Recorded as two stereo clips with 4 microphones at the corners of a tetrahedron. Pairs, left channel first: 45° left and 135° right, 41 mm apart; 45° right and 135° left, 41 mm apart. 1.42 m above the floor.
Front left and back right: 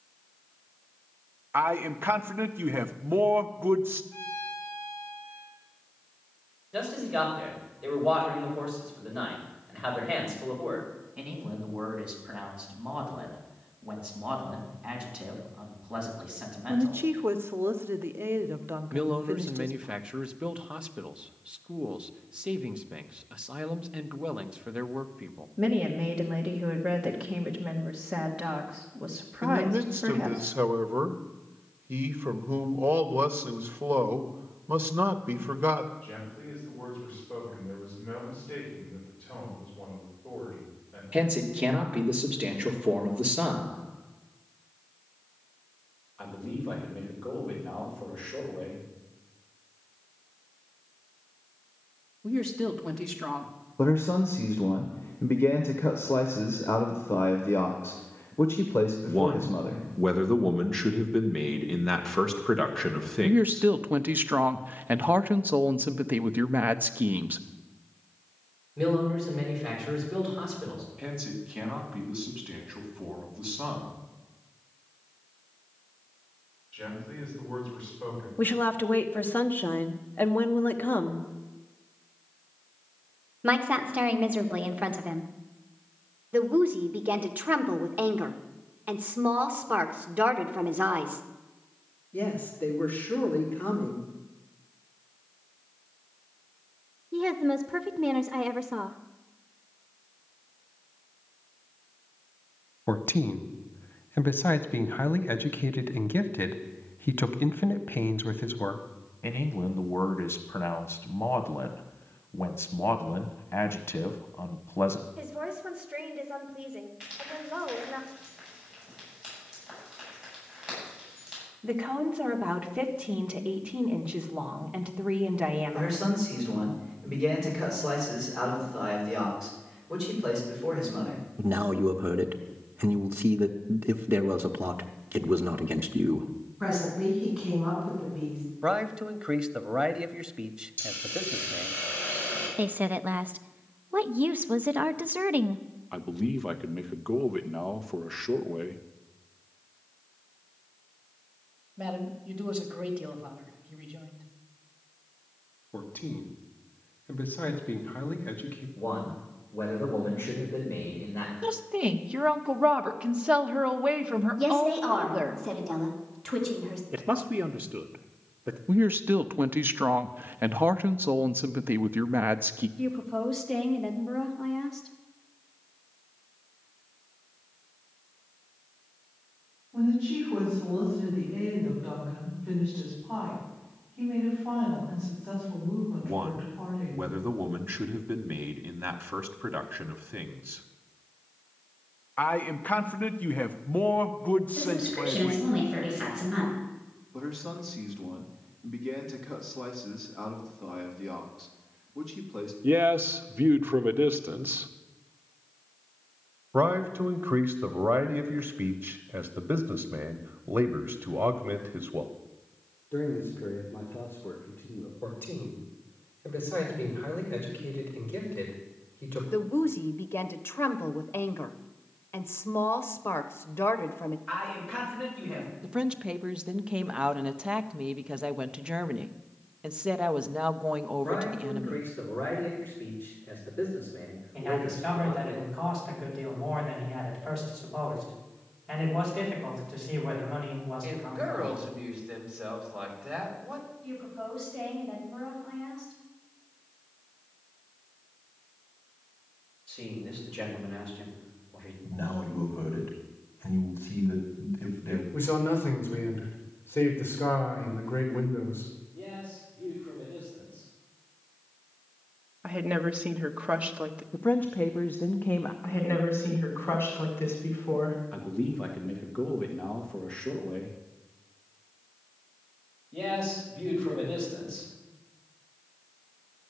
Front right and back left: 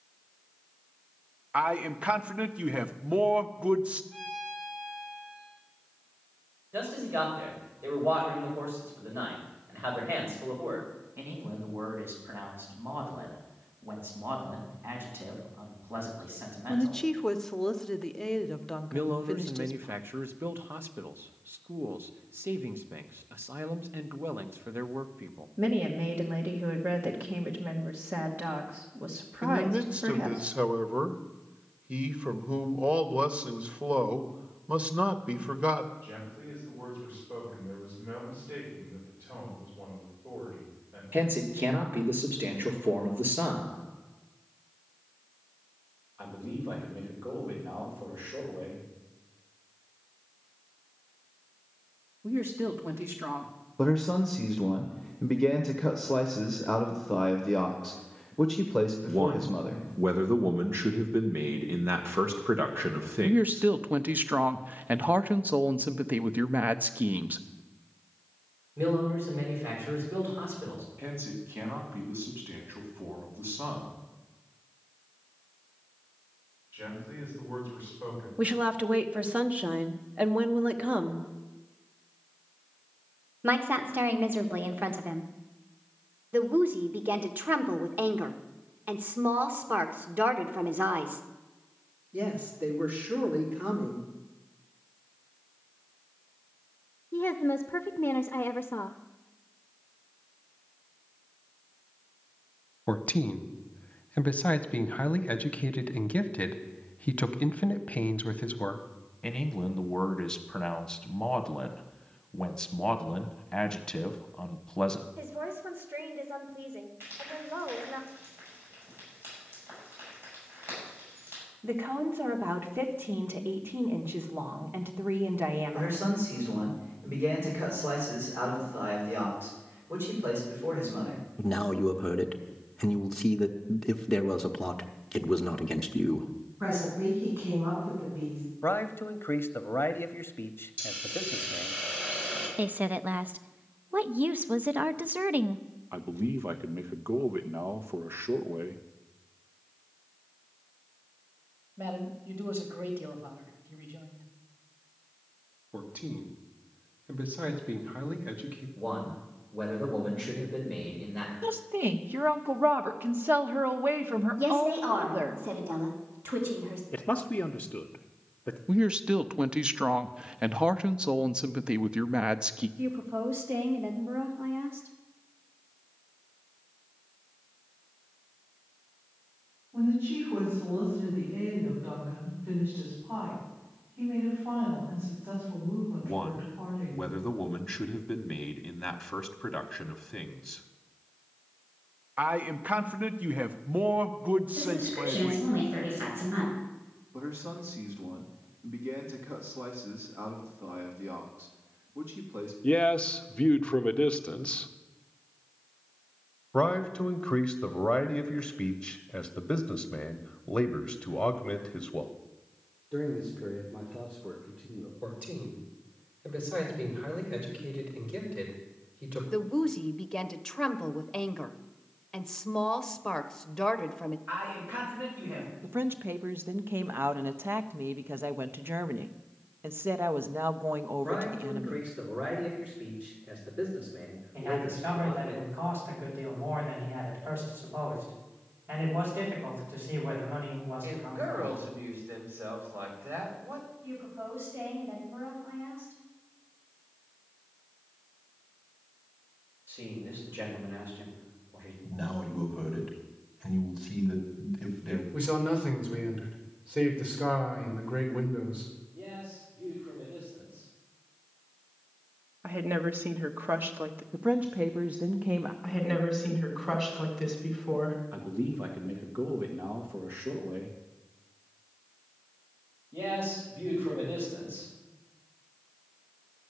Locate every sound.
1.5 s a man speaking: 165° right, 0.8 m
4.1 s a violin: 80° left, 4.5 m
6.7 s a man speaking: 145° left, 6 m
11.2 s a man speaking: 155° left, 3.5 m
16.7 s a woman speaking: 125° right, 0.8 m
18.9 s a man speaking: 155° left, 0.9 m
25.6 s a woman speaking: 150° left, 1.3 m
29.4 s a man speaking: 165° right, 1.1 m
36.0 s a man speaking: 115° left, 6 m
41.1 s a man speaking: 165° left, 3 m
46.2 s a man speaking: 120° left, 6 m
52.2 s a woman speaking: 125° left, 2 m
53.8 s a man speaking: 45° left, 1.0 m
59.1 s a man speaking: 125° left, 1.0 m
63.2 s a woman speaking: straight behind, 0.6 m
68.8 s a man speaking: 135° left, 6.5 m
71.0 s a man speaking: 155° left, 3.5 m
76.7 s a man speaking: 115° left, 9 m
78.4 s a woman speaking: 80° left, 1.0 m
83.4 s a woman speaking: 170° left, 1.3 m
86.3 s a woman speaking: 175° left, 1.2 m
92.1 s a woman speaking: 90° left, 3 m
97.1 s a woman speaking: 75° right, 0.6 m
102.9 s a man speaking: 10° left, 0.8 m
109.2 s a man speaking: 30° left, 1.1 m
115.2 s a woman speaking: 155° left, 2 m
117.0 s frying: 145° left, 9 m
121.6 s a woman speaking: 165° left, 1.5 m
125.7 s a man speaking: 135° left, 7.5 m
131.4 s a man speaking: 125° right, 0.8 m
136.6 s a woman speaking: 150° left, 6 m
138.6 s a man speaking: 70° right, 0.7 m
140.8 s a hiss: 90° left, 6 m
142.6 s a woman speaking: straight behind, 0.6 m
145.9 s a man speaking: 135° left, 0.9 m
151.8 s a man speaking: 155° left, 3 m
155.7 s a man speaking: 85° left, 1.4 m
158.8 s a man speaking: 70° left, 3 m
161.4 s a woman speaking: 160° left, 1.1 m
164.4 s a woman speaking: 130° left, 3 m
166.9 s a man speaking: 90° right, 0.7 m
168.7 s a woman speaking: 160° right, 0.6 m
172.8 s a woman speaking: 125° left, 2 m
179.7 s a woman speaking: 135° left, 8 m
186.0 s a man speaking: 125° right, 1.0 m
192.2 s a man speaking: 90° left, 0.7 m
194.6 s a woman speaking: 155° left, 7 m
197.1 s a man speaking: 130° left, 2.5 m
202.6 s a man speaking: 110° right, 0.7 m
206.5 s a man speaking: 110° right, 0.9 m
212.9 s a man speaking: 70° left, 2 m
215.0 s a man speaking: 85° left, 5.5 m
219.3 s a woman speaking: 35° left, 1.0 m
224.3 s a man speaking: 120° left, 7 m
225.6 s a woman speaking: 155° left, 0.7 m
231.0 s a man speaking: 90° left, 5 m
234.3 s a man speaking: 130° left, 7 m
240.8 s a woman speaking: 150° left, 4 m
243.8 s a woman speaking: 130° left, 7 m
249.7 s a man speaking: 120° left, 6.5 m
251.8 s a man speaking: 75° left, 5.5 m
255.1 s a man speaking: 75° left, 4 m
258.9 s a man speaking: 105° left, 6.5 m
262.4 s a woman speaking: 165° left, 1.1 m
264.1 s a woman speaking: 80° left, 0.6 m
265.6 s a woman speaking: 60° left, 4.5 m
268.1 s a man speaking: 110° left, 1.7 m
272.9 s a man speaking: 125° left, 7.5 m